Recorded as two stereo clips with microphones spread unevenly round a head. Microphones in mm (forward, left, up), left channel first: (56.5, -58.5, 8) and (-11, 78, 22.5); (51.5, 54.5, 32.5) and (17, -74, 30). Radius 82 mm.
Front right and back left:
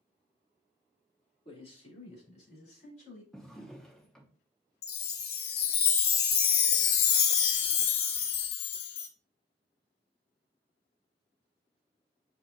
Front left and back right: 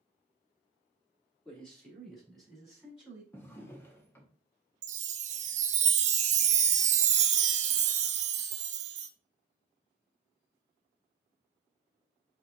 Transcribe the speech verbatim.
where his seriousness is essentially...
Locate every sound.
1.4 s a man speaking: 10° right, 3 m; by 3.2 s 20° right, 4.5 m
3.3 s a drawer: 35° left, 0.6 m
4.8 s a chime: 80° right, 0.5 m